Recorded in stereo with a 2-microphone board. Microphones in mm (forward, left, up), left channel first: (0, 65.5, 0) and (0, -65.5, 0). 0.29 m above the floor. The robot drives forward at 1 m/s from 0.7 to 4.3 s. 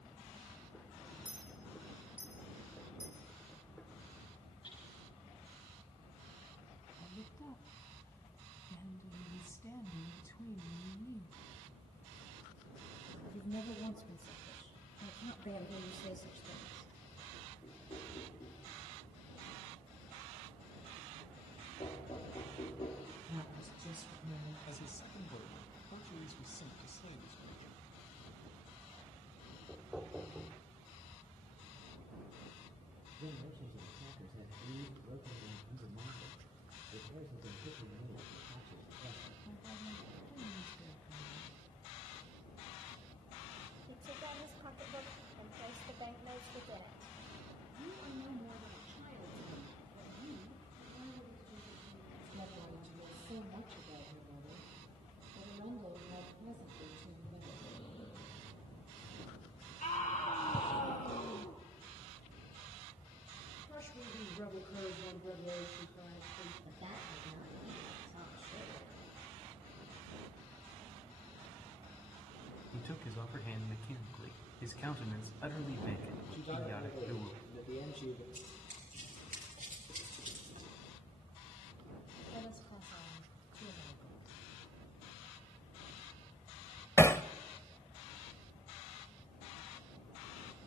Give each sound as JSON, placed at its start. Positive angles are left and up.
{"t": 1.2, "sound": "a clink", "side_deg": -10, "distance_m": 8.5}
{"t": 4.6, "sound": "hammering", "side_deg": 35, "distance_m": 9.0}
{"t": 7.0, "sound": "a woman speaking", "side_deg": 20, "distance_m": 1.8}
{"t": 13.3, "sound": "a woman speaking", "side_deg": 70, "distance_m": 5.0}
{"t": 17.6, "sound": "knocking", "side_deg": 45, "distance_m": 5.0}
{"t": 23.3, "sound": "a woman speaking", "side_deg": -35, "distance_m": 3.5}
{"t": 24.7, "sound": "a man speaking", "side_deg": 55, "distance_m": 1.5}
{"t": 29.7, "sound": "knocking", "side_deg": -5, "distance_m": 0.7}
{"t": 33.2, "sound": "a man speaking", "side_deg": -65, "distance_m": 5.5}
{"t": 39.5, "sound": "a woman speaking", "side_deg": 15, "distance_m": 1.9}
{"t": 43.9, "sound": "a woman speaking", "side_deg": -35, "distance_m": 1.4}
{"t": 47.7, "sound": "a woman speaking", "side_deg": -70, "distance_m": 3.5}
{"t": 50.8, "sound": "a woman speaking", "side_deg": -35, "distance_m": 7.5}
{"t": 52.2, "sound": "a woman speaking", "side_deg": -65, "distance_m": 7.5}
{"t": 57.2, "sound": "breathing", "side_deg": 40, "distance_m": 3.5}
{"t": 59.8, "sound": "a scream", "side_deg": 80, "distance_m": 6.0}
{"t": 63.7, "sound": "a woman speaking", "side_deg": 20, "distance_m": 5.5}
{"t": 66.7, "sound": "a woman speaking", "side_deg": -55, "distance_m": 3.0}
{"t": 72.7, "sound": "a man speaking", "side_deg": 15, "distance_m": 1.9}
{"t": 76.3, "sound": "a man speaking", "side_deg": 60, "distance_m": 2.5}
{"t": 78.3, "sound": "running footsteps", "side_deg": -75, "distance_m": 9.0}
{"t": 82.3, "sound": "a woman speaking", "side_deg": 35, "distance_m": 1.8}
{"t": 87.0, "sound": "hammering", "side_deg": 20, "distance_m": 0.7}